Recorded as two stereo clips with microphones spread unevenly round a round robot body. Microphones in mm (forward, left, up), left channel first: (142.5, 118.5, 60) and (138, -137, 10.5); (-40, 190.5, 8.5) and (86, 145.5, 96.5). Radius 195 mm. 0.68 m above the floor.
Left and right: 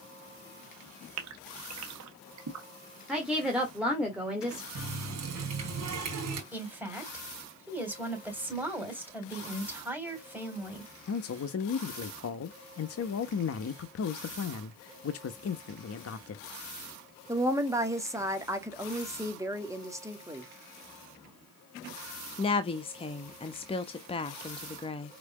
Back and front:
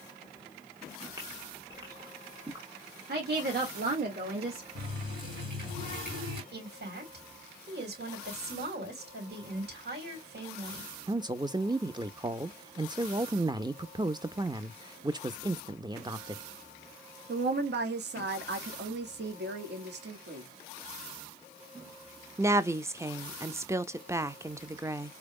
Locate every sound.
1.2 s a gasp: 105° right, 1.0 m
3.1 s a woman speaking: 5° right, 1.9 m
4.8 s a running tap: 75° right, 2 m
6.5 s a woman speaking: 10° right, 3 m
11.1 s a man speaking: 75° left, 0.7 m
17.3 s a woman speaking: 20° right, 1.5 m
22.4 s a woman speaking: 155° left, 0.5 m